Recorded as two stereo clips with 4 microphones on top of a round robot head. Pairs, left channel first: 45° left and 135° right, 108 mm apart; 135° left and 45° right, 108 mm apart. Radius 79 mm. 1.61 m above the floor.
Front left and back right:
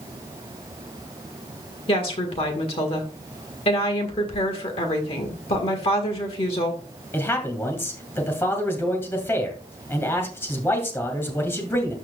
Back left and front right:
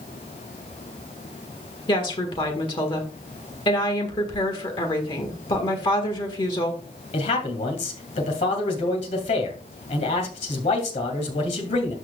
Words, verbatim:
Yes, replied Matilda, and I am prepared for everything, but my father's refusal. It happened once that the father was going to the fair, and asked his wife's daughters what he should bring them.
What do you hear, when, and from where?
1.9 s a woman speaking: 85° left, 1.5 m
7.1 s a man speaking: 115° left, 2 m